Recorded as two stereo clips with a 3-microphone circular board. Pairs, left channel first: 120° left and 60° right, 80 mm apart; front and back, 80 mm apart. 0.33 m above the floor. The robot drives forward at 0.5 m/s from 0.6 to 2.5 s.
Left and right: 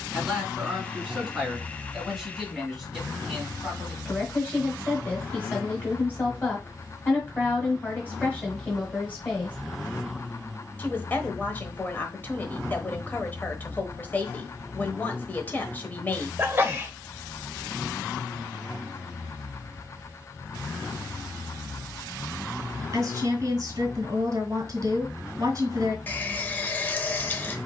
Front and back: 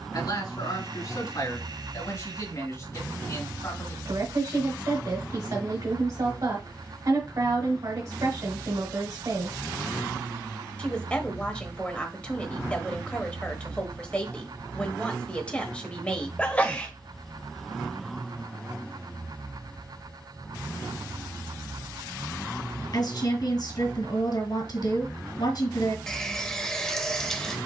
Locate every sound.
0.1 s a man speaking: 20° left, 3 m; by 4.0 s 30° left, 2 m
4.0 s a woman speaking: straight behind, 1.6 m
10.8 s a woman speaking: 65° left, 1.1 m
16.4 s a sneeze: 55° right, 1.0 m
22.9 s a woman speaking: 15° right, 2 m
26.1 s a running tap: 75° left, 0.7 m